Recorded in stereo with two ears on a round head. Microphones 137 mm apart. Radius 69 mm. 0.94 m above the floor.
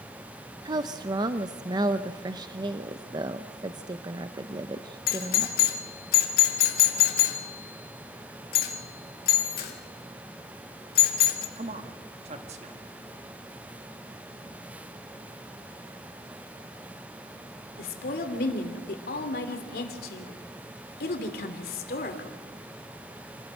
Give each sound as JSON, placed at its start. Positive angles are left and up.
{"t": 0.7, "sound": "a woman speaking", "side_deg": -30, "distance_m": 0.6}
{"t": 5.1, "sound": "a doorbell", "side_deg": 70, "distance_m": 1.9}
{"t": 11.6, "sound": "a man speaking", "side_deg": -45, "distance_m": 1.7}
{"t": 17.8, "sound": "a woman speaking", "side_deg": 70, "distance_m": 2.5}